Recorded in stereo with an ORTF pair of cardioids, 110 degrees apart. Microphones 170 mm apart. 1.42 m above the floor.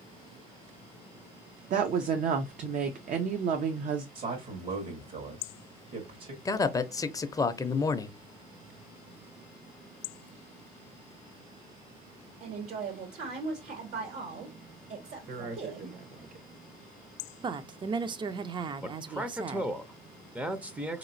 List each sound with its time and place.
1.7 s a woman speaking: 50° right, 0.6 m
4.2 s a man speaking: 65° right, 1.5 m
6.5 s a man speaking: 20° left, 0.6 m
12.4 s a woman speaking: 70° right, 1.7 m
15.3 s a man speaking: 60° right, 1.0 m
17.4 s a woman speaking: 30° right, 0.5 m
18.8 s a man speaking: 10° right, 0.5 m